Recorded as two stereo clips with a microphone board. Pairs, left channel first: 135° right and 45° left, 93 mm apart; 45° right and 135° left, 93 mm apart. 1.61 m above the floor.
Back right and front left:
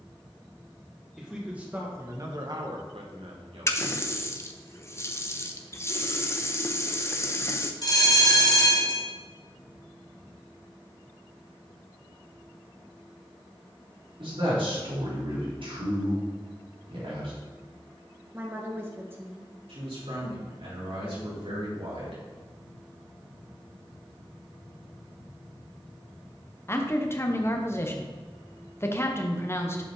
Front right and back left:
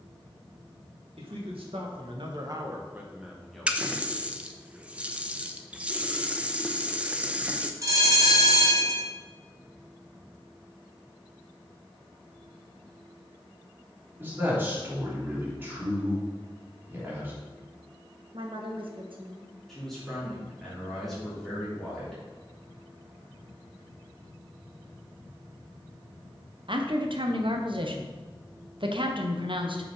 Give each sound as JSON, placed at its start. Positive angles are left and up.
{"t": 1.2, "sound": "a man speaking", "azimuth_deg": 130, "distance_m": 2.5}
{"t": 3.7, "sound": "a running tap", "azimuth_deg": -160, "distance_m": 0.7}
{"t": 7.8, "sound": "a bell", "azimuth_deg": -175, "distance_m": 3.0}
{"t": 14.2, "sound": "a man speaking", "azimuth_deg": 65, "distance_m": 3.5}
{"t": 18.3, "sound": "a woman speaking", "azimuth_deg": 110, "distance_m": 1.5}
{"t": 19.7, "sound": "a man speaking", "azimuth_deg": 40, "distance_m": 3.5}
{"t": 26.7, "sound": "a man speaking", "azimuth_deg": 160, "distance_m": 1.1}